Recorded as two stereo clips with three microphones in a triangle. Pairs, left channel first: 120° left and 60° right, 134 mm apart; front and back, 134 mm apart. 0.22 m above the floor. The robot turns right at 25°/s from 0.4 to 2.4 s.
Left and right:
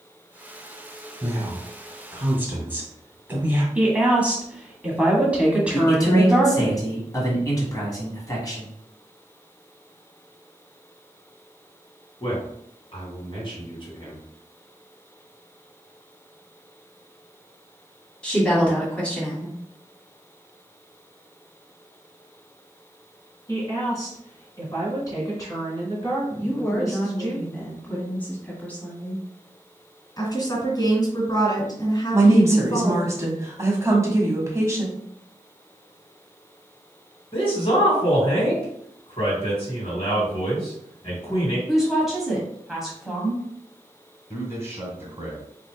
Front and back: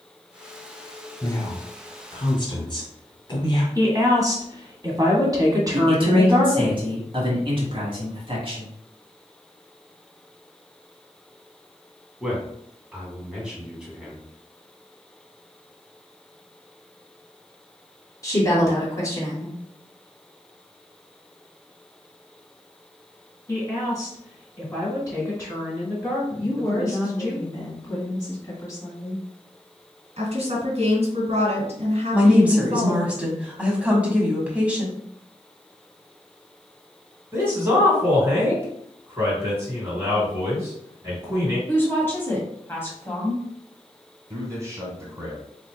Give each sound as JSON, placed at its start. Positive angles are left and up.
{"t": 1.2, "sound": "a woman speaking", "azimuth_deg": -25, "distance_m": 1.6}
{"t": 3.8, "sound": "a woman speaking", "azimuth_deg": -135, "distance_m": 1.4}
{"t": 5.7, "sound": "a man speaking", "azimuth_deg": 165, "distance_m": 1.6}
{"t": 12.2, "sound": "a man speaking", "azimuth_deg": 100, "distance_m": 1.9}
{"t": 18.2, "sound": "a woman speaking", "azimuth_deg": 45, "distance_m": 1.8}
{"t": 23.5, "sound": "a woman speaking", "azimuth_deg": 70, "distance_m": 2.0}
{"t": 26.4, "sound": "a woman speaking", "azimuth_deg": 45, "distance_m": 1.4}
{"t": 30.2, "sound": "a woman speaking", "azimuth_deg": 175, "distance_m": 2.5}
{"t": 32.1, "sound": "a woman speaking", "azimuth_deg": -110, "distance_m": 1.2}
{"t": 37.3, "sound": "a man speaking", "azimuth_deg": 115, "distance_m": 1.9}
{"t": 41.7, "sound": "a woman speaking", "azimuth_deg": 25, "distance_m": 1.5}
{"t": 44.3, "sound": "a man speaking", "azimuth_deg": -125, "distance_m": 1.9}